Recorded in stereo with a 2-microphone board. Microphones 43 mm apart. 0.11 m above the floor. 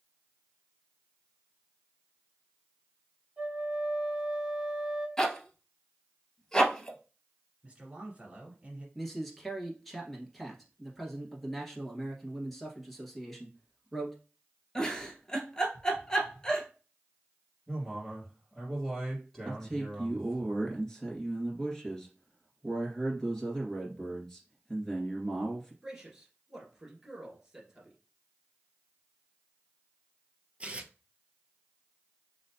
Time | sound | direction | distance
3.4 | a flute | 20° right (ahead or behind) | 2 m
5.2 | a zipper | 15° left (ahead or behind) | 1.1 m
7.6 | a man speaking | 30° right (ahead or behind) | 1.9 m
8.9 | a man speaking | centre (ahead or behind) | 1.8 m
14.8 | a giggle | 15° left (ahead or behind) | 1.0 m
17.7 | a man speaking | 5° left (ahead or behind) | 2.5 m
19.4 | a man speaking | 10° left (ahead or behind) | 1.9 m
25.8 | a man speaking | 10° right (ahead or behind) | 2 m
30.6 | tearing paper | 30° right (ahead or behind) | 0.5 m